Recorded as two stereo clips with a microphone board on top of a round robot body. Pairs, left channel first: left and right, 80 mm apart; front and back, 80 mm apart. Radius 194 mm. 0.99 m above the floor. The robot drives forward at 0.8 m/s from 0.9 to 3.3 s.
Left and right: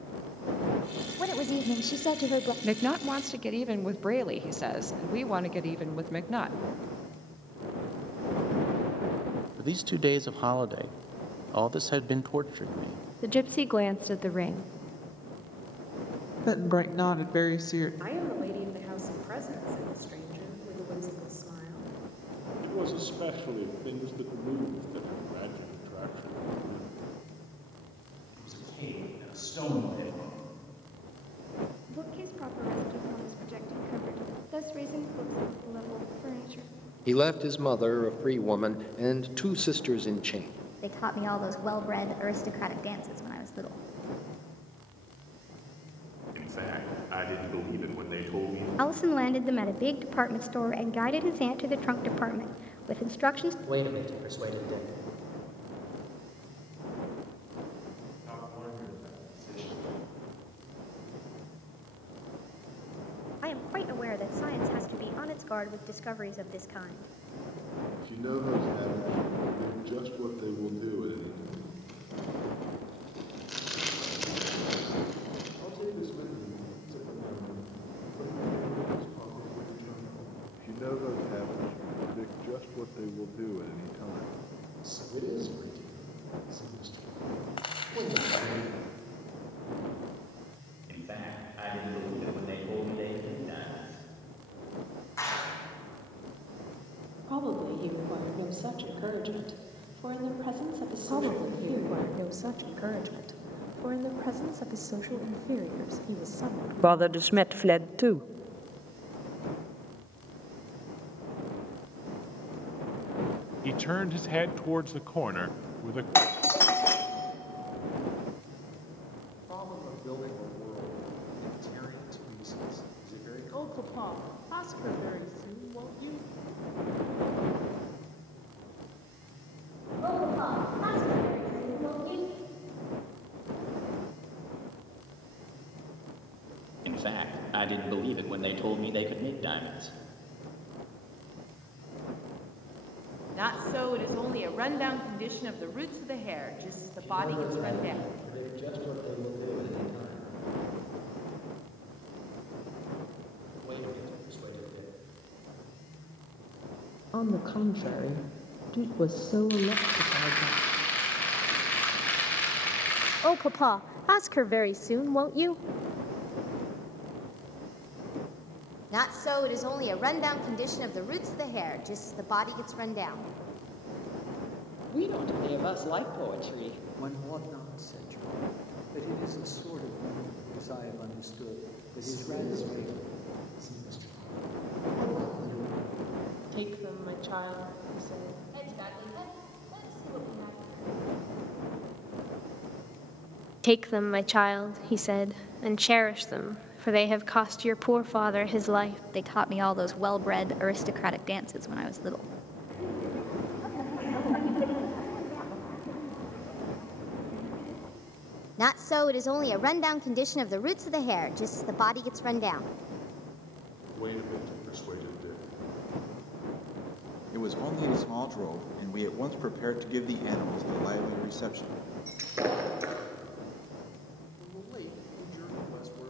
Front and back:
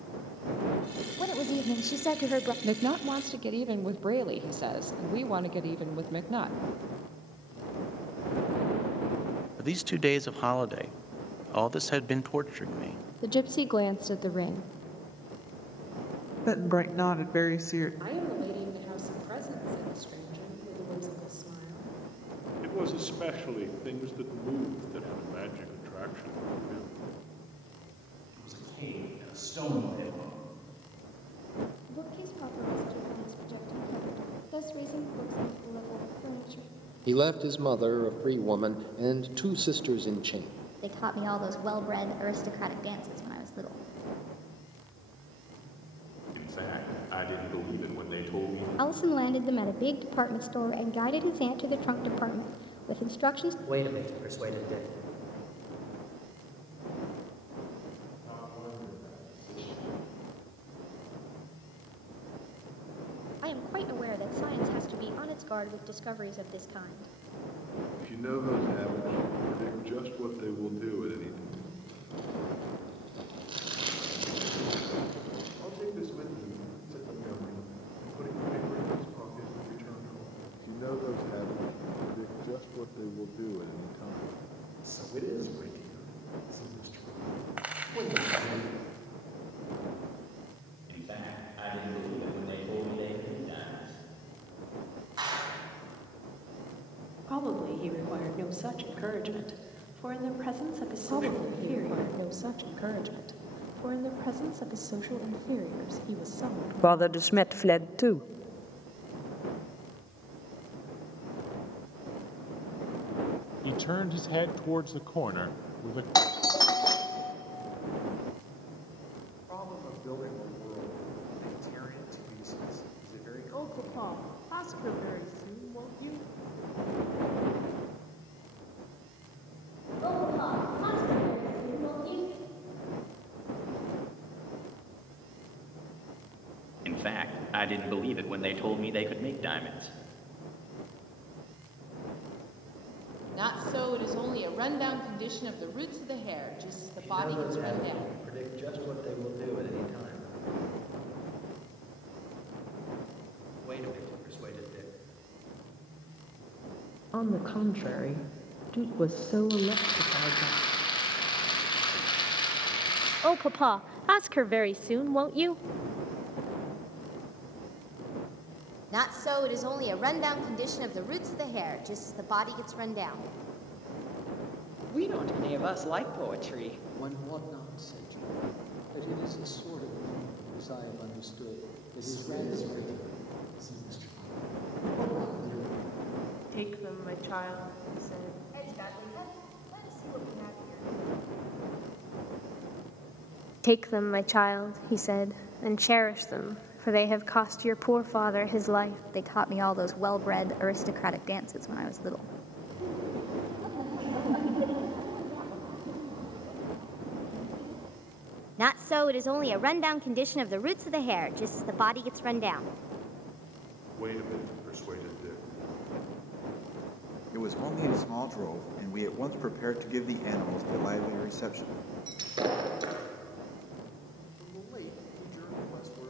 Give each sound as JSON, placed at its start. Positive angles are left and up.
{"t": 1.2, "sound": "a woman speaking", "azimuth_deg": 30, "distance_m": 1.2}
{"t": 2.6, "sound": "a woman speaking", "azimuth_deg": -170, "distance_m": 0.5}
{"t": 9.6, "sound": "a man speaking", "azimuth_deg": -90, "distance_m": 0.6}
{"t": 13.2, "sound": "a woman speaking", "azimuth_deg": 20, "distance_m": 0.8}
{"t": 16.5, "sound": "a woman speaking", "azimuth_deg": 55, "distance_m": 1.1}
{"t": 18.0, "sound": "a woman speaking", "azimuth_deg": -155, "distance_m": 4.5}
{"t": 22.6, "sound": "a man speaking", "azimuth_deg": -100, "distance_m": 2.5}
{"t": 28.3, "sound": "a man speaking", "azimuth_deg": 135, "distance_m": 7.5}
{"t": 31.9, "sound": "a woman speaking", "azimuth_deg": -15, "distance_m": 3.0}
{"t": 37.1, "sound": "a man speaking", "azimuth_deg": 170, "distance_m": 1.1}
{"t": 40.8, "sound": "a woman speaking", "azimuth_deg": 145, "distance_m": 1.9}
{"t": 46.4, "sound": "a man speaking", "azimuth_deg": -40, "distance_m": 4.0}
{"t": 48.8, "sound": "a woman speaking", "azimuth_deg": 15, "distance_m": 1.2}
{"t": 53.7, "sound": "a man speaking", "azimuth_deg": -125, "distance_m": 4.0}
{"t": 58.2, "sound": "a man speaking", "azimuth_deg": 0, "distance_m": 8.5}
{"t": 63.4, "sound": "a woman speaking", "azimuth_deg": 155, "distance_m": 1.2}
{"t": 68.0, "sound": "a man speaking", "azimuth_deg": -110, "distance_m": 3.5}
{"t": 71.5, "sound": "tape being pulled", "azimuth_deg": 180, "distance_m": 6.0}
{"t": 75.6, "sound": "a man speaking", "azimuth_deg": 100, "distance_m": 6.5}
{"t": 80.6, "sound": "a man speaking", "azimuth_deg": 30, "distance_m": 1.3}
{"t": 84.8, "sound": "a man speaking", "azimuth_deg": -120, "distance_m": 4.0}
{"t": 87.6, "sound": "tearing paper", "azimuth_deg": 105, "distance_m": 2.5}
{"t": 90.9, "sound": "a man speaking", "azimuth_deg": -150, "distance_m": 5.0}
{"t": 95.2, "sound": "a clap", "azimuth_deg": 145, "distance_m": 7.5}
{"t": 97.3, "sound": "a woman speaking", "azimuth_deg": -100, "distance_m": 4.0}
{"t": 101.1, "sound": "a woman speaking", "azimuth_deg": -140, "distance_m": 2.0}
{"t": 106.8, "sound": "a woman speaking", "azimuth_deg": -40, "distance_m": 0.6}
{"t": 113.6, "sound": "a man speaking", "azimuth_deg": 15, "distance_m": 0.7}
{"t": 116.2, "sound": "a doorbell", "azimuth_deg": 30, "distance_m": 1.1}
{"t": 119.5, "sound": "a man speaking", "azimuth_deg": 50, "distance_m": 3.0}
{"t": 123.5, "sound": "a woman speaking", "azimuth_deg": 45, "distance_m": 2.0}
{"t": 130.0, "sound": "a woman speaking", "azimuth_deg": -20, "distance_m": 5.5}
{"t": 136.8, "sound": "a man speaking", "azimuth_deg": -110, "distance_m": 3.0}
{"t": 143.3, "sound": "a woman speaking", "azimuth_deg": -155, "distance_m": 2.5}
{"t": 146.9, "sound": "a man speaking", "azimuth_deg": 100, "distance_m": 5.5}
{"t": 153.6, "sound": "a man speaking", "azimuth_deg": -105, "distance_m": 5.0}
{"t": 157.1, "sound": "a woman speaking", "azimuth_deg": 75, "distance_m": 1.5}
{"t": 159.5, "sound": "a rattle", "azimuth_deg": 20, "distance_m": 7.0}
{"t": 163.2, "sound": "a woman speaking", "azimuth_deg": 110, "distance_m": 0.6}
{"t": 168.9, "sound": "a woman speaking", "azimuth_deg": 140, "distance_m": 1.7}
{"t": 174.9, "sound": "a woman speaking", "azimuth_deg": 90, "distance_m": 2.0}
{"t": 177.0, "sound": "a man speaking", "azimuth_deg": 35, "distance_m": 3.0}
{"t": 182.0, "sound": "a man speaking", "azimuth_deg": -135, "distance_m": 9.0}
{"t": 186.5, "sound": "a woman speaking", "azimuth_deg": -60, "distance_m": 3.0}
{"t": 188.5, "sound": "a woman speaking", "azimuth_deg": -55, "distance_m": 7.5}
{"t": 193.6, "sound": "a woman speaking", "azimuth_deg": -5, "distance_m": 0.6}
{"t": 199.1, "sound": "a woman speaking", "azimuth_deg": 5, "distance_m": 0.7}
{"t": 202.7, "sound": "laughter", "azimuth_deg": 155, "distance_m": 2.0}
{"t": 208.6, "sound": "a woman speaking", "azimuth_deg": 120, "distance_m": 0.5}
{"t": 214.0, "sound": "a man speaking", "azimuth_deg": 120, "distance_m": 4.0}
{"t": 217.3, "sound": "a man speaking", "azimuth_deg": 50, "distance_m": 1.4}
{"t": 222.1, "sound": "breaking glass", "azimuth_deg": -150, "distance_m": 3.0}
{"t": 224.4, "sound": "a man speaking", "azimuth_deg": 50, "distance_m": 4.0}